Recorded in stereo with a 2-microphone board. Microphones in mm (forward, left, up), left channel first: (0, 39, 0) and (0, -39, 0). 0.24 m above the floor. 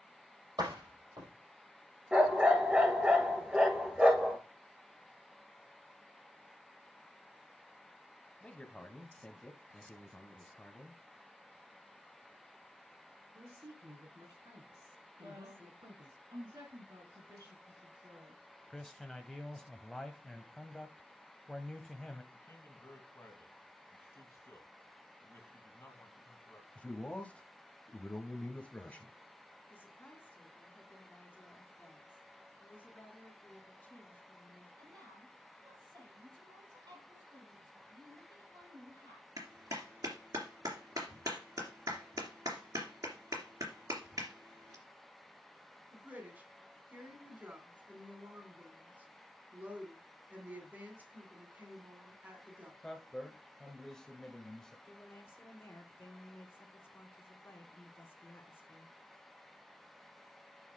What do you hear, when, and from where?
0.6 s a door slam: 70° right (ahead or behind), 5.5 m
2.1 s a dog barking: 15° right (ahead or behind), 1.3 m
8.4 s a man speaking: 15° left (ahead or behind), 1.2 m
13.3 s a man speaking: 65° right (ahead or behind), 3 m
15.2 s a woman speaking: 60° right (ahead or behind), 3.5 m
18.7 s a man speaking: 5° left (ahead or behind), 0.9 m
22.3 s a man speaking: 35° left (ahead or behind), 1.9 m
26.8 s a man speaking: 20° left (ahead or behind), 1.0 m
29.7 s a woman speaking: 25° left (ahead or behind), 3 m
34.8 s a woman speaking: 60° right (ahead or behind), 6 m
39.4 s a clap: 55° right (ahead or behind), 3 m
45.9 s a woman speaking: 25° right (ahead or behind), 2.5 m
52.8 s a man speaking: 5° left (ahead or behind), 1.3 m
54.9 s a woman speaking: 25° left (ahead or behind), 2 m